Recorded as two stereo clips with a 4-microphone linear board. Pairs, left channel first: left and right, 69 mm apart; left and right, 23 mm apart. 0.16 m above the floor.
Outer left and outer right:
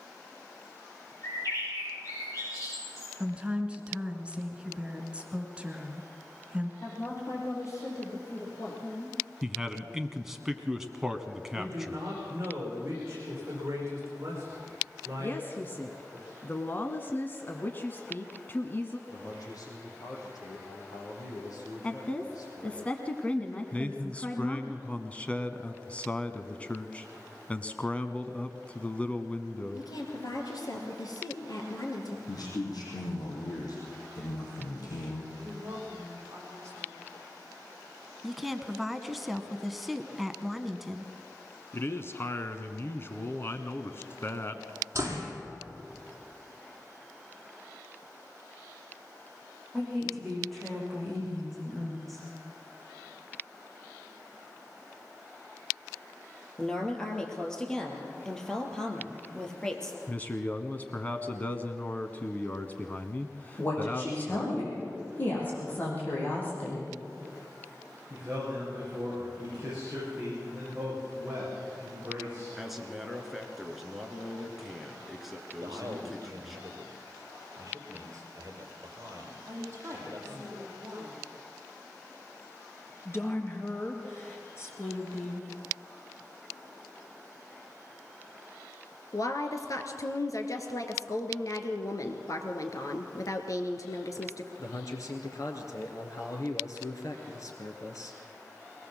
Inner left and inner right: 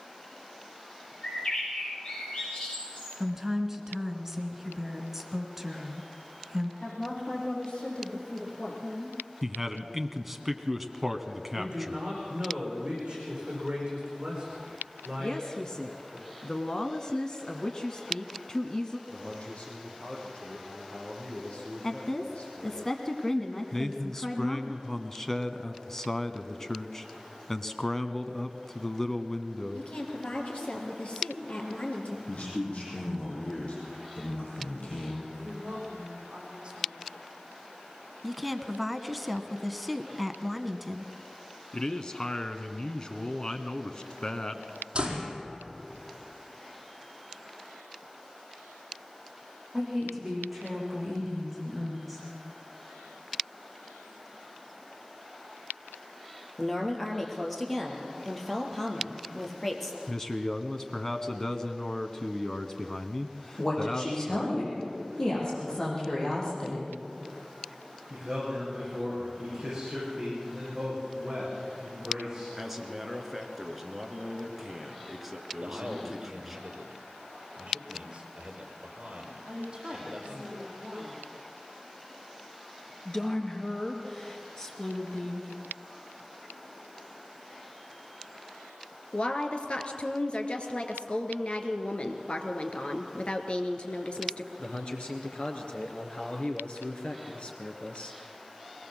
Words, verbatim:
From time to time, Saint Hubert spoke to her, and have not my brothers sent to defeat of what then? He had an inconspicuous part in the capture. We do not know which is the greatest blessing. Like yes, he said, the lawlessness of which you speak too easily. At this, the spectre grinned in my face. Nathan sprang upon the shed at the side of the church and scrambled up to the little window. You can't provide yourself with a suit at Lymington. We stood strong all years, but nothing came. You can't provide yourself with a suit at Lymington. It is higher than usual. I noticed that. I'd hate to be trailed by Indians in earnest. The Norman army closed again and fell upon them with great... Mister Young was perhaps a dozen or two yards behind me. What did she tell you? He asked with some curiosity. He fell down before he kissed her feet and then both wept and embraced. As a matter of fact, there was not another can except those in the kitchen. Darn her, exploded Davy. Why, the Scotch tunes are just like a scolding, nagging woman, Bartle went on, without deigning to notice Mister The hunter seemed to cogitate on how he was to effect this purpose.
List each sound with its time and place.
1.2 s a bird: 45° left (ahead or behind), 9.5 m
3.2 s a woman speaking: 15° right (ahead or behind), 2 m
6.8 s a woman speaking: 45° left (ahead or behind), 7.5 m
9.4 s a man speaking: 5° right (ahead or behind), 1.1 m
11.6 s a man speaking: 40° right (ahead or behind), 10 m
15.2 s a woman speaking: 30° left (ahead or behind), 1.2 m
19.1 s a man speaking: 60° left (ahead or behind), 6.5 m
21.8 s a woman speaking: 20° left (ahead or behind), 1.1 m
23.7 s a man speaking: 20° left (ahead or behind), 1.1 m
29.7 s a woman speaking: 65° left (ahead or behind), 4 m
32.3 s a man speaking: 65° left (ahead or behind), 6 m
35.4 s a woman speaking: 40° right (ahead or behind), 8 m
38.2 s a woman speaking: centre (ahead or behind), 1.1 m
41.7 s a man speaking: 35° left (ahead or behind), 1.4 m
45.0 s a door slam: 45° right (ahead or behind), 4.5 m
49.7 s a woman speaking: centre (ahead or behind), 8 m
56.6 s a woman speaking: 10° left (ahead or behind), 3 m
60.1 s a man speaking: 25° left (ahead or behind), 1.1 m
63.6 s a woman speaking: 25° left (ahead or behind), 8 m
68.1 s a man speaking: 15° right (ahead or behind), 8.5 m
72.6 s a man speaking: 5° right (ahead or behind), 2.5 m
75.6 s a man speaking: 50° right (ahead or behind), 4 m
79.5 s a woman speaking: 40° right (ahead or behind), 6.5 m
83.0 s a woman speaking: 35° left (ahead or behind), 3 m
89.1 s a woman speaking: 55° left (ahead or behind), 2 m
94.6 s a man speaking: 55° left (ahead or behind), 2.5 m